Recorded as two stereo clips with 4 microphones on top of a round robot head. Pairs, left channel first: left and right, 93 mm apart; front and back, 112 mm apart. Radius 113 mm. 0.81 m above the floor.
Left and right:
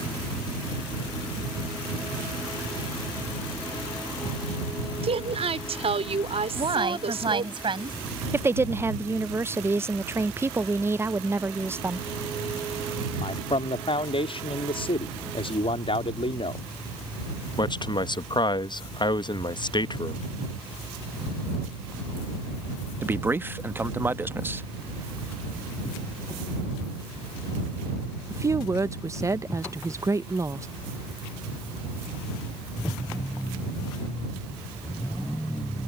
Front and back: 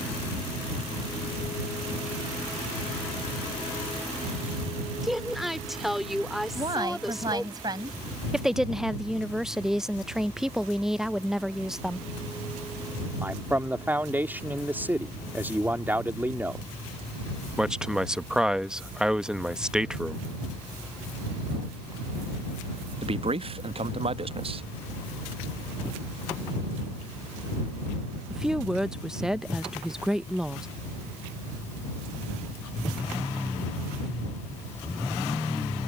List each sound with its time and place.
5.0 s a woman speaking: 90° right
6.5 s a woman speaking: 120° right
8.3 s a woman speaking: 100° right
13.2 s a man speaking: 105° left
17.6 s a man speaking: 95° left
23.0 s a man speaking: 155° right
28.3 s a woman speaking: 100° right